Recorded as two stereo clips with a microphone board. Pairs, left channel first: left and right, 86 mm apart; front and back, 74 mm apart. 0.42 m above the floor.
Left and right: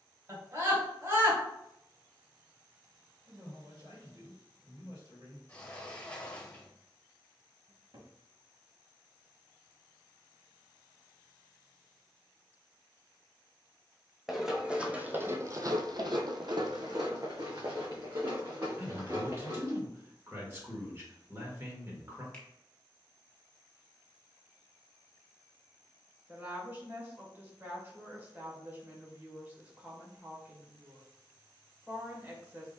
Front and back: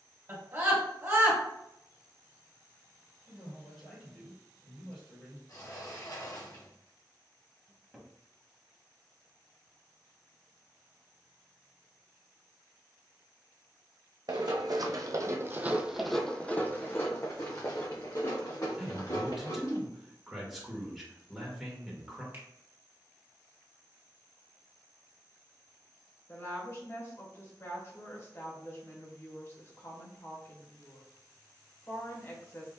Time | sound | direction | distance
0.3 | a scream | 125° right | 2 m
3.2 | a man speaking | 85° right | 2.0 m
5.5 | a sliding door | 20° left | 1.4 m
7.7 | a cupboard door | 90° right | 1.2 m
14.3 | running footsteps | 175° right | 1.1 m
18.8 | a man speaking | 95° right | 1.5 m
22.3 | a finger snap | 150° left | 1.1 m
26.3 | a woman speaking | 35° right | 1.4 m